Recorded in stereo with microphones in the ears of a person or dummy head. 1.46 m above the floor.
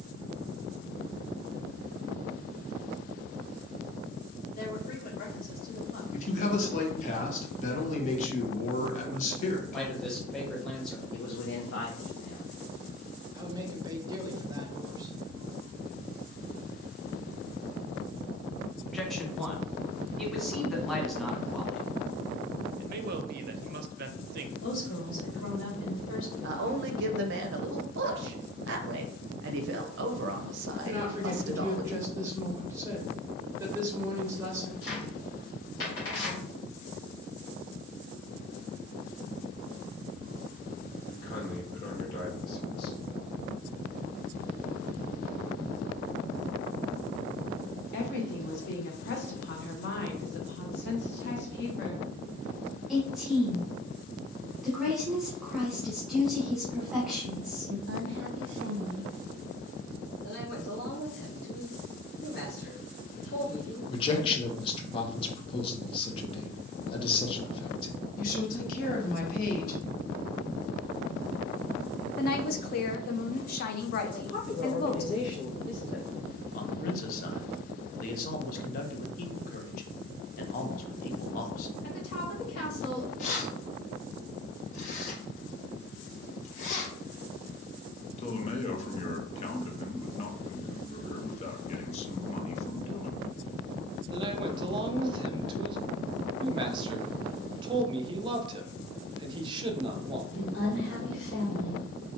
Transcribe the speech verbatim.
There were frequent references to the pump. If you have a slight past, that only makes you more atmospheric. Point of this favorite Lancer. He was within five feet of him. I would make him pay dearly for that horse. Objection one. It would seem that light is not a quality of the world. It may well be that he must have been thinking. Those girls had grown up in first. Uh, only give the man a little push. That way. And he fell over on the side. Do not forget that you have just this moment said that this morning's lesson. You kindly put on your diving suits. Everything was being impressed upon her mind as upon sensitized paper. eighteen. The greatness of Christ is due to his perfections. An unhappy family. And I went along with him to your master. He told me he... Rejection of Mister Boffin's proposal to such a date and to such an effect. You shall take care of my page. The night was clear, the moon shining brightly. It's a popular organization, isn't it? On the prince's side, the assault was conducted with equal courage and almost with equal loss. At the top of the castle... Tolomeo, from your account of him, would not commit a murder without getting some money from doing it. Then I went along with him to his new master, who told me he loved him, and he should not want. An unhappy family.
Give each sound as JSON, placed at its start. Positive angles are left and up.
{"t": 4.5, "sound": "a woman speaking", "side_deg": 50, "distance_m": 1.2}
{"t": 6.1, "sound": "a man speaking", "side_deg": 45, "distance_m": 1.4}
{"t": 9.7, "sound": "a man speaking", "side_deg": 0, "distance_m": 1.4}
{"t": 11.1, "sound": "a man speaking", "side_deg": 80, "distance_m": 1.0}
{"t": 13.3, "sound": "a man speaking", "side_deg": -25, "distance_m": 0.8}
{"t": 18.9, "sound": "a man speaking", "side_deg": 5, "distance_m": 1.1}
{"t": 22.8, "sound": "a man speaking", "side_deg": -60, "distance_m": 0.6}
{"t": 24.6, "sound": "a woman speaking", "side_deg": 85, "distance_m": 2.5}
{"t": 26.4, "sound": "a man speaking", "side_deg": -70, "distance_m": 0.6}
{"t": 30.8, "sound": "a woman speaking", "side_deg": -15, "distance_m": 1.3}
{"t": 34.8, "sound": "a cupboard door", "side_deg": 75, "distance_m": 2.0}
{"t": 41.1, "sound": "a man speaking", "side_deg": 60, "distance_m": 1.7}
{"t": 47.9, "sound": "a woman speaking", "side_deg": 60, "distance_m": 1.1}
{"t": 52.9, "sound": "a woman speaking", "side_deg": 0, "distance_m": 1.0}
{"t": 57.7, "sound": "a woman speaking", "side_deg": -85, "distance_m": 0.6}
{"t": 60.2, "sound": "a man speaking", "side_deg": 70, "distance_m": 1.8}
{"t": 63.9, "sound": "a man speaking", "side_deg": 30, "distance_m": 0.9}
{"t": 68.2, "sound": "a woman speaking", "side_deg": 55, "distance_m": 1.5}
{"t": 72.2, "sound": "a woman speaking", "side_deg": 55, "distance_m": 0.7}
{"t": 74.0, "sound": "a woman speaking", "side_deg": 85, "distance_m": 1.6}
{"t": 76.5, "sound": "a man speaking", "side_deg": 55, "distance_m": 0.9}
{"t": 81.8, "sound": "a woman speaking", "side_deg": 65, "distance_m": 1.7}
{"t": 83.2, "sound": "keys jangling", "side_deg": 45, "distance_m": 1.8}
{"t": 88.2, "sound": "a man speaking", "side_deg": 40, "distance_m": 0.9}
{"t": 94.1, "sound": "a man speaking", "side_deg": -30, "distance_m": 0.7}
{"t": 100.3, "sound": "a woman speaking", "side_deg": 80, "distance_m": 2.0}